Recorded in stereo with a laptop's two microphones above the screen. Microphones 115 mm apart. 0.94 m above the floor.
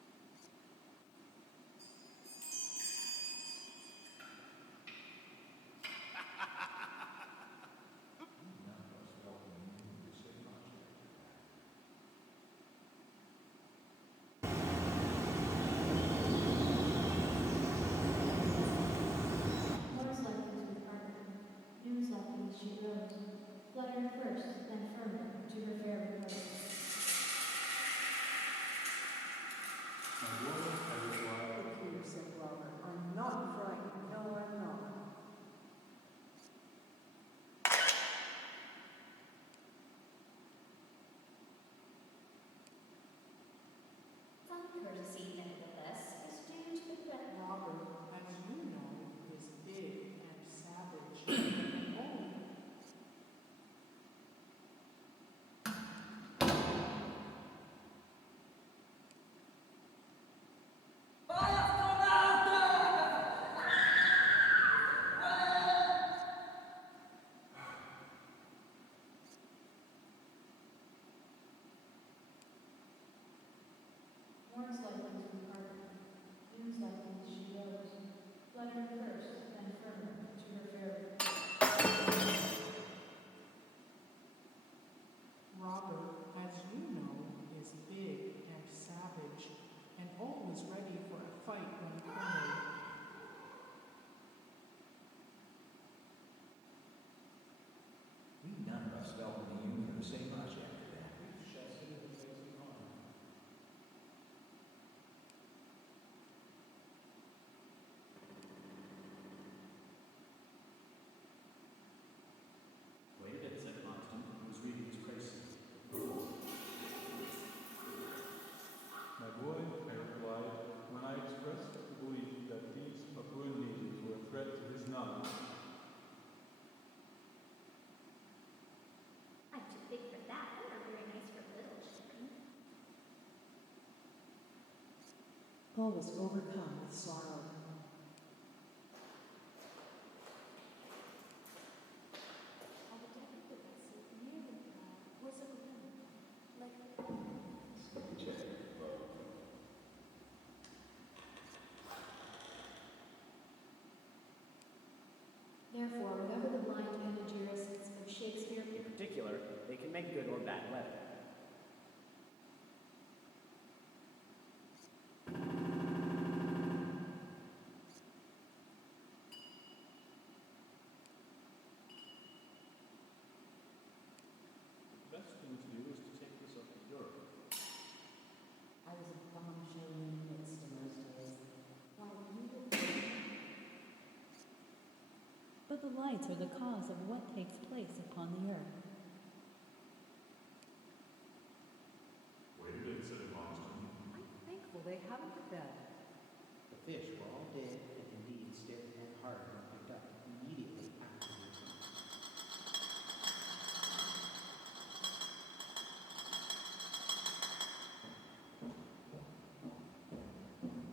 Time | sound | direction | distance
1.8 | a chime | 80° right | 3 m
4.2 | chopping | 25° right (ahead or behind) | 4 m
6.1 | laughter | 5° left (ahead or behind) | 0.5 m
8.4 | a man speaking | 70° right (ahead or behind) | 3.5 m
14.4 | a bird | 25° right (ahead or behind) | 0.5 m
19.9 | a woman speaking | 80° right | 3.5 m
26.3 | frying | 65° right (ahead or behind) | 1.7 m
30.2 | a man speaking | 25° left (ahead or behind) | 1.6 m
31.6 | a woman speaking | 35° right (ahead or behind) | 2 m
37.6 | a camera shutter | 20° left (ahead or behind) | 0.6 m
44.5 | a woman speaking | 60° left (ahead or behind) | 2 m
47.3 | a woman speaking | 45° right (ahead or behind) | 1.3 m
51.3 | throat clearing | 45° right (ahead or behind) | 1.0 m
55.6 | a door slam | 5° right (ahead or behind) | 0.9 m
61.3 | a scream | centre (ahead or behind) | 1.4 m
67.5 | a gasp | 25° right (ahead or behind) | 1.1 m
74.5 | a woman speaking | 40° right (ahead or behind) | 4 m
81.2 | breaking glass | 10° left (ahead or behind) | 0.7 m
85.5 | a woman speaking | 50° right (ahead or behind) | 1.2 m
92.0 | a cat meowing | 5° right (ahead or behind) | 4 m
98.4 | a man speaking | 65° right (ahead or behind) | 1.3 m
101.2 | a man speaking | 35° right (ahead or behind) | 3 m
108.2 | a gunshot | 5° left (ahead or behind) | 1.3 m
113.2 | a man speaking | 60° right (ahead or behind) | 1.3 m
115.8 | a toilet flushing | 80° right | 3.5 m
119.2 | a man speaking | 30° left (ahead or behind) | 1.0 m
125.2 | a snare drum | 60° right (ahead or behind) | 2 m
129.5 | a woman speaking | 15° right (ahead or behind) | 1.4 m
135.7 | a woman speaking | 65° left (ahead or behind) | 0.8 m
138.9 | footsteps | 70° right (ahead or behind) | 3 m
142.9 | a woman speaking | 40° right (ahead or behind) | 1.1 m
147.0 | a squeak | 75° right (ahead or behind) | 1.5 m
151.8 | a zipper | 50° right (ahead or behind) | 3 m
155.7 | a woman speaking | 55° left (ahead or behind) | 1.4 m
158.7 | a man speaking | 15° right (ahead or behind) | 0.7 m
165.3 | a gunshot | 10° right (ahead or behind) | 2.5 m
169.3 | a clink | centre (ahead or behind) | 3 m
174.9 | a man speaking | 65° left (ahead or behind) | 0.8 m
177.5 | breaking glass | 15° right (ahead or behind) | 1.9 m
178.8 | a woman speaking | 30° left (ahead or behind) | 1.1 m
182.7 | hammering | 35° right (ahead or behind) | 3 m
185.7 | a woman speaking | 55° right (ahead or behind) | 0.5 m
192.6 | a man speaking | 65° right (ahead or behind) | 3.5 m
194.1 | a woman speaking | 15° right (ahead or behind) | 0.7 m
196.7 | a man speaking | 55° right (ahead or behind) | 1.4 m
201.2 | a rattle | 50° right (ahead or behind) | 0.7 m
208.0 | footsteps | 70° right (ahead or behind) | 2.5 m